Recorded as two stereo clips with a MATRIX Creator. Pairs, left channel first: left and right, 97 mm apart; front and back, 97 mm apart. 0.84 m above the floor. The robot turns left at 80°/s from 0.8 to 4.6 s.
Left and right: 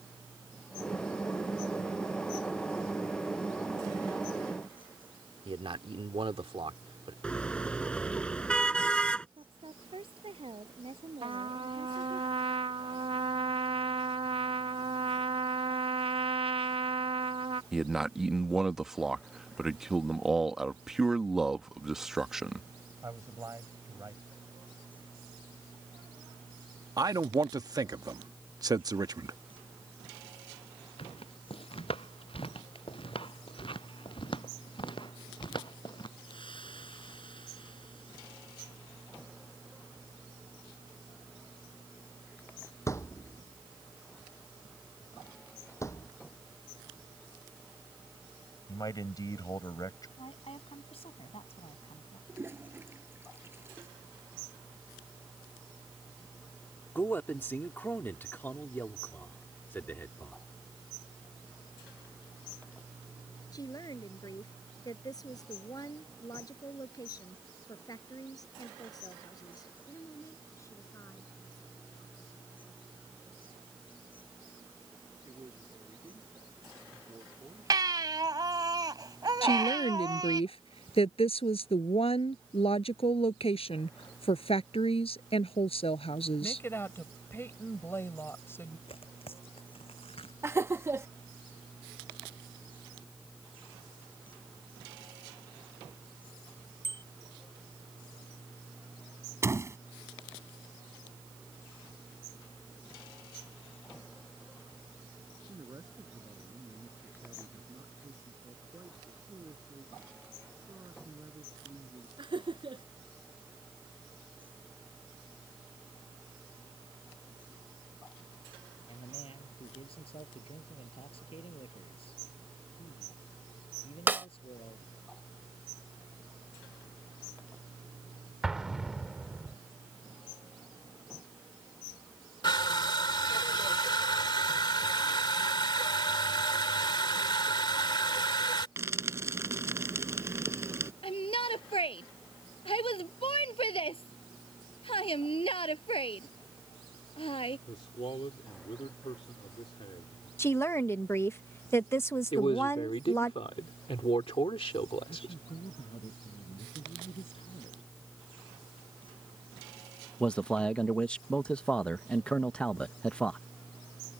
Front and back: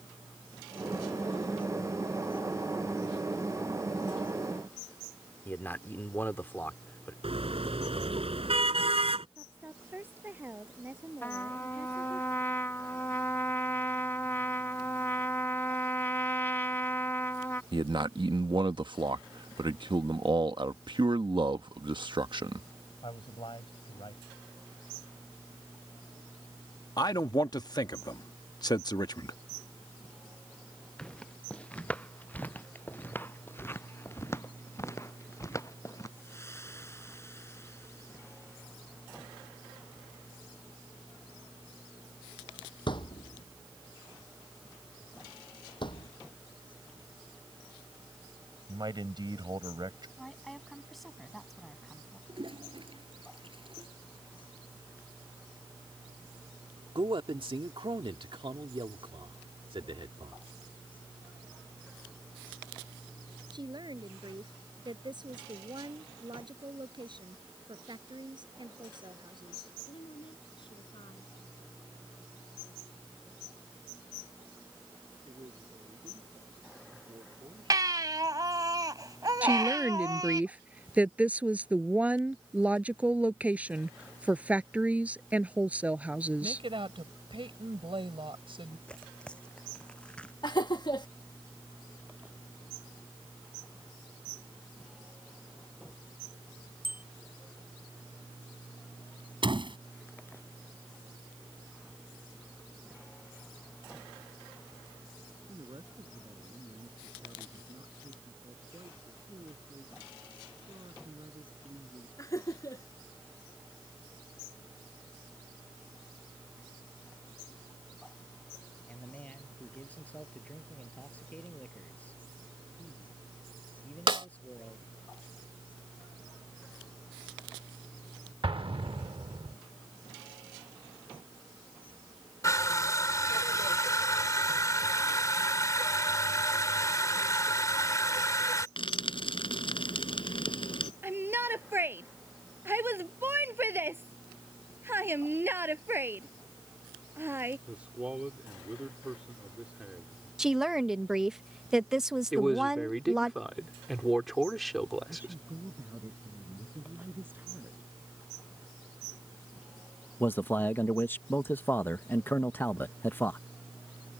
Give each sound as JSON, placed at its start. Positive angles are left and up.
{"t": 5.5, "sound": "a man speaking", "azimuth_deg": -70}
{"t": 7.2, "sound": "a car horn", "azimuth_deg": 170}
{"t": 9.4, "sound": "a woman speaking", "azimuth_deg": -110}
{"t": 11.2, "sound": "a trumpet", "azimuth_deg": -70}
{"t": 17.7, "sound": "a man speaking", "azimuth_deg": -175}
{"t": 23.0, "sound": "a man speaking", "azimuth_deg": -30}
{"t": 27.0, "sound": "a man speaking", "azimuth_deg": -45}
{"t": 31.0, "sound": "footsteps", "azimuth_deg": 80}
{"t": 36.2, "sound": "a splash", "azimuth_deg": 60}
{"t": 42.9, "sound": "a thud", "azimuth_deg": 30}
{"t": 48.7, "sound": "a man speaking", "azimuth_deg": 140}
{"t": 50.2, "sound": "a woman speaking", "azimuth_deg": 90}
{"t": 52.3, "sound": "a toilet flushing", "azimuth_deg": -155}
{"t": 57.0, "sound": "a man speaking", "azimuth_deg": 160}
{"t": 63.5, "sound": "a woman speaking", "azimuth_deg": 140}
{"t": 69.9, "sound": "a woman speaking", "azimuth_deg": 30}
{"t": 75.2, "sound": "a man speaking", "azimuth_deg": -145}
{"t": 77.7, "sound": "a baby crying", "azimuth_deg": -135}
{"t": 79.4, "sound": "a woman speaking", "azimuth_deg": 105}
{"t": 86.4, "sound": "a woman speaking", "azimuth_deg": 155}
{"t": 88.9, "sound": "tearing paper", "azimuth_deg": 80}
{"t": 90.4, "sound": "laughter", "azimuth_deg": -30}
{"t": 96.8, "sound": "a bicycle bell", "azimuth_deg": 25}
{"t": 99.4, "sound": "a door slam", "azimuth_deg": -150}
{"t": 105.5, "sound": "a man speaking", "azimuth_deg": -145}
{"t": 112.2, "sound": "laughter", "azimuth_deg": -55}
{"t": 118.9, "sound": "a man speaking", "azimuth_deg": 75}
{"t": 124.1, "sound": "a snare drum", "azimuth_deg": -155}
{"t": 128.4, "sound": "an explosion", "azimuth_deg": -175}
{"t": 132.4, "sound": "crushing", "azimuth_deg": 55}
{"t": 138.8, "sound": "frying", "azimuth_deg": -25}
{"t": 141.0, "sound": "a shout", "azimuth_deg": 115}
{"t": 147.7, "sound": "a man speaking", "azimuth_deg": 105}
{"t": 150.4, "sound": "a woman speaking", "azimuth_deg": 105}
{"t": 152.3, "sound": "a man speaking", "azimuth_deg": 90}
{"t": 155.1, "sound": "a woman speaking", "azimuth_deg": 110}
{"t": 160.2, "sound": "a man speaking", "azimuth_deg": 25}